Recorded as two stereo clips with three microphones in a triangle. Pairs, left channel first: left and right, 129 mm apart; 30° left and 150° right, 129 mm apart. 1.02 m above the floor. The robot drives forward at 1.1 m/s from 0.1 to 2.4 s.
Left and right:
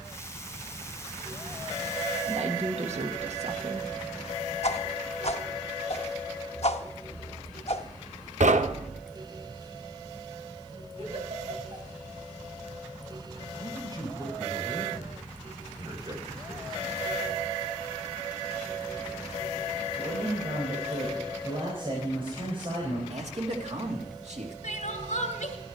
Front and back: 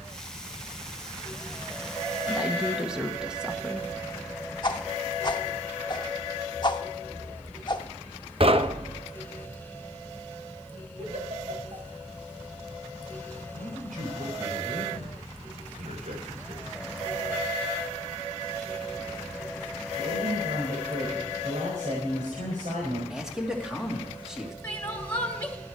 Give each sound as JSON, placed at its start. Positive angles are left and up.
{"t": 2.3, "sound": "a woman speaking", "azimuth_deg": -60, "distance_m": 1.4}
{"t": 4.6, "sound": "a whoosh", "azimuth_deg": 75, "distance_m": 0.8}
{"t": 8.4, "sound": "knocking", "azimuth_deg": -110, "distance_m": 0.7}
{"t": 11.0, "sound": "a giggle", "azimuth_deg": -130, "distance_m": 2.5}
{"t": 13.5, "sound": "a man speaking", "azimuth_deg": -150, "distance_m": 4.0}
{"t": 20.0, "sound": "a man speaking", "azimuth_deg": -135, "distance_m": 4.0}
{"t": 23.1, "sound": "a man speaking", "azimuth_deg": -65, "distance_m": 2.0}
{"t": 24.6, "sound": "crying", "azimuth_deg": 105, "distance_m": 2.0}